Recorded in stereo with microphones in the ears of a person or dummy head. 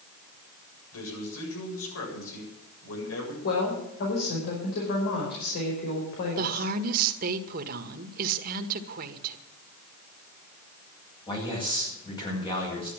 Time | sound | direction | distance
0.9 | a man speaking | 80° left | 8 m
3.4 | a woman speaking | 55° left (ahead or behind) | 5 m
6.4 | a woman speaking | 50° right (ahead or behind) | 1.5 m
11.3 | a man speaking | 25° left (ahead or behind) | 9 m